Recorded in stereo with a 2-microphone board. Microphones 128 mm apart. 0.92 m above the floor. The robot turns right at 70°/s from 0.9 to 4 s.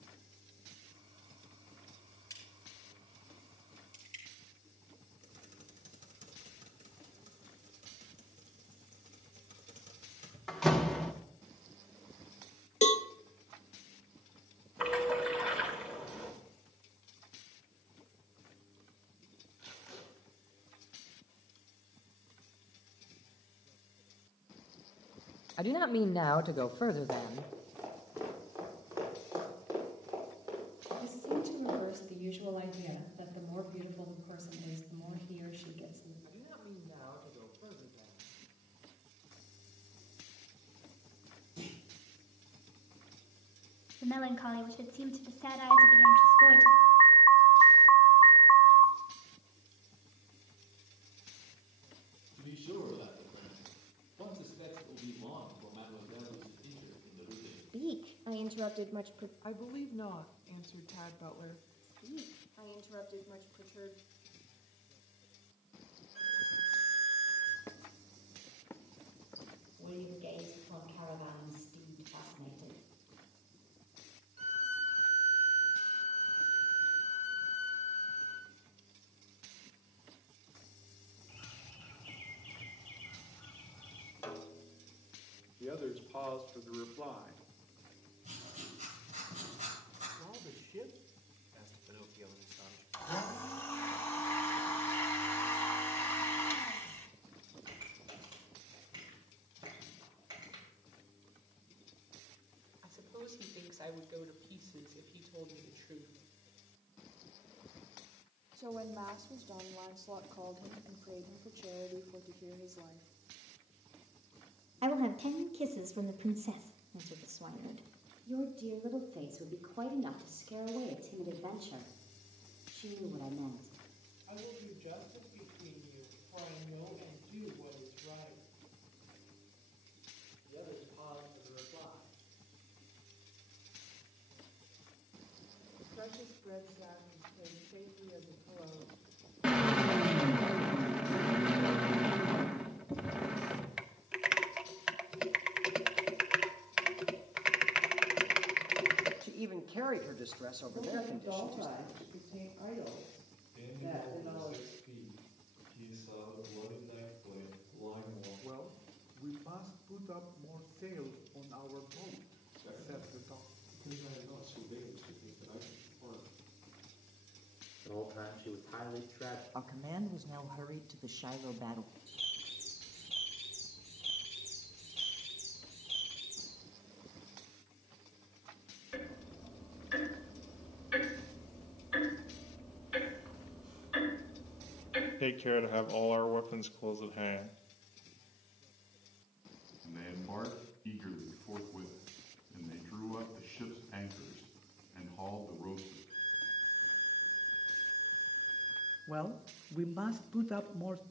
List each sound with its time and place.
2.3 s a crack: 25° left (ahead or behind), 7 m; by 4.2 s 85° right, 7 m
5.2 s typing on a keyboard: 75° right (ahead or behind), 1.9 m
10.5 s a door slam: 5° left (ahead or behind), 1.0 m
12.8 s a cowbell: 65° left (ahead or behind), 0.6 m
14.8 s a splash: 5° right (ahead or behind), 2.5 m
19.6 s tape being pulled: centre (ahead or behind), 8 m
25.6 s a man speaking: 35° left (ahead or behind), 0.5 m
27.1 s running footsteps: 10° right (ahead or behind), 6 m; by 31.8 s 35° right (ahead or behind), 7.5 m
31.0 s a woman speaking: 75° right (ahead or behind), 3 m
36.2 s a man speaking: 55° right (ahead or behind), 3 m
41.6 s a clunk: 45° right (ahead or behind), 6.5 m
44.0 s a woman speaking: 20° left (ahead or behind), 1.4 m
45.7 s an alarm: 40° left (ahead or behind), 0.7 m
52.4 s a man speaking: 50° right (ahead or behind), 6.5 m
57.7 s a woman speaking: 40° right (ahead or behind), 0.6 m
59.4 s a woman speaking: 50° left (ahead or behind), 0.7 m
61.8 s a woman speaking: 35° left (ahead or behind), 1.7 m
66.2 s a violin: 55° right (ahead or behind), 1.9 m
67.7 s a squeak: 20° left (ahead or behind), 0.7 m
69.8 s a woman speaking: 75° right (ahead or behind), 7.5 m
74.4 s a violin: 60° right (ahead or behind), 1.9 m
81.3 s a bird: 10° left (ahead or behind), 3 m
84.2 s a snare drum: 20° left (ahead or behind), 1.5 m
85.6 s a man speaking: 5° right (ahead or behind), 1.9 m
88.2 s writing: 75° right (ahead or behind), 6 m
90.2 s a man speaking: 25° right (ahead or behind), 1.4 m
92.9 s a blender: 20° left (ahead or behind), 1.2 m
97.6 s a pop: 35° right (ahead or behind), 4.5 m
102.8 s a woman speaking: 35° right (ahead or behind), 1.9 m
108.6 s a woman speaking: 30° right (ahead or behind), 0.9 m
114.8 s a woman speaking: 55° right (ahead or behind), 1.1 m
118.3 s a woman speaking: 45° right (ahead or behind), 1.4 m
124.3 s a woman speaking: 85° right, 5.5 m
130.5 s a man speaking: 60° right (ahead or behind), 8.5 m
135.8 s a woman speaking: 25° right (ahead or behind), 3 m
139.4 s a drill: 5° right (ahead or behind), 1.1 m
143.8 s typing on a keyboard: 5° right (ahead or behind), 0.5 m
149.2 s a man speaking: 35° right (ahead or behind), 1.0 m
150.7 s a woman speaking: 70° right (ahead or behind), 1.9 m
153.6 s a man speaking: 85° right, 6.5 m
158.4 s a man speaking: 25° right (ahead or behind), 1.5 m
162.5 s a man speaking: 40° right (ahead or behind), 7 m
167.8 s a man speaking: 20° left (ahead or behind), 2.5 m
169.5 s a man speaking: 30° right (ahead or behind), 0.7 m
172.1 s a bird: 60° right (ahead or behind), 6.5 m
178.9 s ticking: 5° right (ahead or behind), 6 m
185.2 s a man speaking: 65° left (ahead or behind), 0.6 m
189.8 s a man speaking: 5° left (ahead or behind), 5.5 m
196.1 s a violin: 75° right (ahead or behind), 1.7 m
199.1 s a man speaking: 5° right (ahead or behind), 0.7 m